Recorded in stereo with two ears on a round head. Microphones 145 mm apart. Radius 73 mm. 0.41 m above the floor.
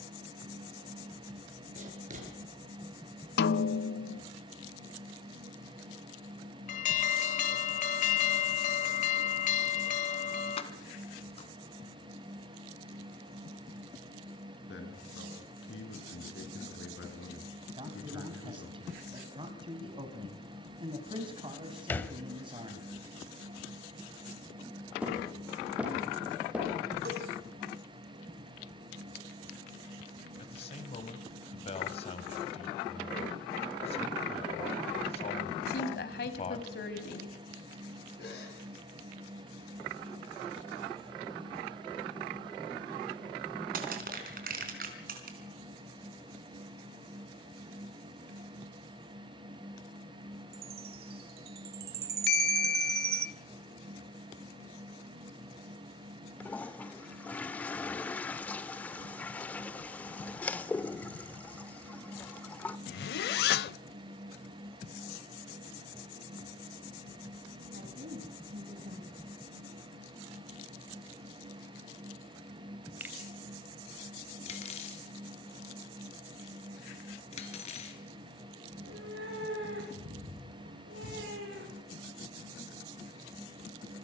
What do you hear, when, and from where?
1.8 s writing: 50° right (ahead or behind), 7 m
3.4 s a snare drum: 65° left (ahead or behind), 0.7 m
6.7 s an alarm: 45° left (ahead or behind), 1.8 m
10.6 s keys jangling: 40° left (ahead or behind), 2.5 m
14.7 s a man speaking: 80° left, 5.5 m
17.8 s a man speaking: 30° right (ahead or behind), 4 m
21.9 s a thud: 10° left (ahead or behind), 0.9 m
25.0 s hammering: 10° right (ahead or behind), 9 m
27.1 s a bell: 65° right (ahead or behind), 6 m
30.4 s a man speaking: 40° left (ahead or behind), 2.5 m
35.6 s a woman speaking: 65° left (ahead or behind), 3 m
38.2 s a gasp: 65° left (ahead or behind), 8.5 m
43.7 s crushing: 55° right (ahead or behind), 4 m
50.5 s a chime: 60° right (ahead or behind), 0.6 m
52.3 s a bell: 65° left (ahead or behind), 1.3 m
56.4 s a toilet flushing: 10° left (ahead or behind), 0.8 m
62.9 s a zipper: 65° left (ahead or behind), 0.6 m
67.7 s a woman speaking: 55° right (ahead or behind), 3 m
73.0 s a finger snap: 10° right (ahead or behind), 1.5 m
74.5 s cutlery clinking: 40° left (ahead or behind), 3.5 m
78.7 s a cat meowing: 90° right, 7.5 m